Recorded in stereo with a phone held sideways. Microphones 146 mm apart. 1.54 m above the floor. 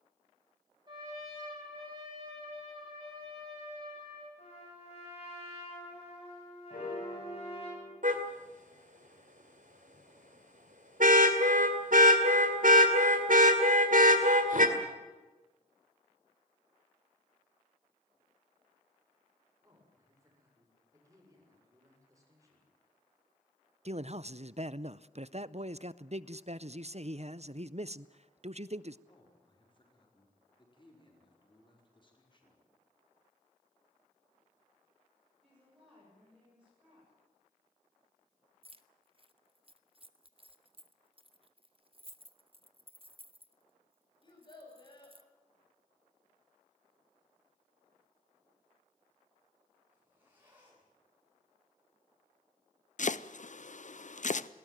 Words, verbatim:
Stealing hosses is bad enough, but if that boy has got the big dispatches you say he has, and he's missing, don't you think there's... Oh, I had forgotten. The Camion have to left the station. She's alive, and her name is Scott. You go, girl.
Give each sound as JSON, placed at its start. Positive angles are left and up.
{"t": 0.9, "sound": "a trumpet", "side_deg": -30, "distance_m": 7.5}
{"t": 4.4, "sound": "a trumpet", "side_deg": 45, "distance_m": 9.0}
{"t": 6.7, "sound": "a piano", "side_deg": 75, "distance_m": 6.0}
{"t": 8.0, "sound": "a car horn", "side_deg": -65, "distance_m": 2.5}
{"t": 19.6, "sound": "a man speaking", "side_deg": -25, "distance_m": 7.0}
{"t": 23.9, "sound": "a man speaking", "side_deg": -50, "distance_m": 0.6}
{"t": 29.1, "sound": "a man speaking", "side_deg": 35, "distance_m": 5.0}
{"t": 35.4, "sound": "a woman speaking", "side_deg": -5, "distance_m": 8.0}
{"t": 38.6, "sound": "keys jangling", "side_deg": -40, "distance_m": 0.9}
{"t": 44.2, "sound": "a child speaking", "side_deg": 35, "distance_m": 9.0}
{"t": 49.9, "sound": "a zipper", "side_deg": -15, "distance_m": 9.0}
{"t": 53.0, "sound": "chopping", "side_deg": 60, "distance_m": 0.6}